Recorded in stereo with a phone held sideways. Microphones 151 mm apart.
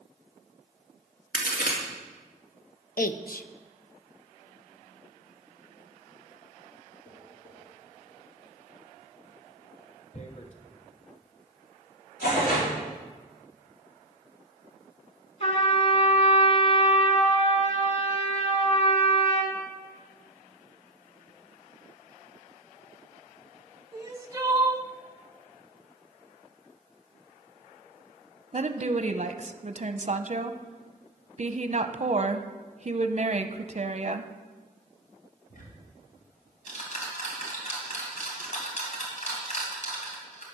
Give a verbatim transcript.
H. Let him do what he likes, returned Sancho. Be he not poor, he would marry Quiteria.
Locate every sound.
1.3 s a crack: 80° left, 2 m
3.0 s a woman speaking: 75° left (ahead or behind), 0.6 m
7.0 s tapping: 40° left (ahead or behind), 5 m
10.1 s tearing paper: 45° left (ahead or behind), 1.2 m
12.2 s tearing paper: 75° left (ahead or behind), 3 m
15.4 s a trumpet: 40° left (ahead or behind), 2.0 m
23.9 s crying: 20° right (ahead or behind), 0.7 m
28.5 s a woman speaking: 50° right (ahead or behind), 0.6 m
35.5 s ticking: 55° left (ahead or behind), 3.5 m